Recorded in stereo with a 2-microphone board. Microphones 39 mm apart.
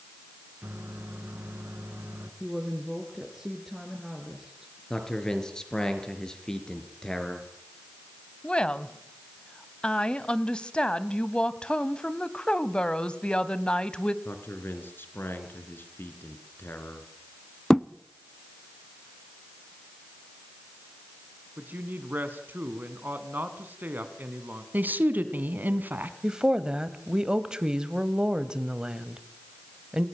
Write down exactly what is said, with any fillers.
He was invoked at seed time and harvest. Doctor Vince sprang to his feet in terror. Well, I understand you walked home from the Crowburrows the other night with... Doctor Vince sprang to his feet in terror. But you need rest too, and ought not to stay up any longer. They suited me, in fact. Before that, we oak trees were lords in the land. And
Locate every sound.
0.6 s a microwave: 65° right (ahead or behind), 3 m
2.4 s a woman speaking: centre (ahead or behind), 3.5 m
4.9 s a man speaking: 15° left (ahead or behind), 4 m
8.4 s a woman speaking: 25° left (ahead or behind), 1.3 m
14.2 s a man speaking: 65° left (ahead or behind), 4 m
17.7 s a thud: 15° left (ahead or behind), 0.5 m
21.6 s a woman speaking: 55° right (ahead or behind), 3 m
24.7 s a woman speaking: 55° right (ahead or behind), 2 m
26.2 s a woman speaking: 20° right (ahead or behind), 1.6 m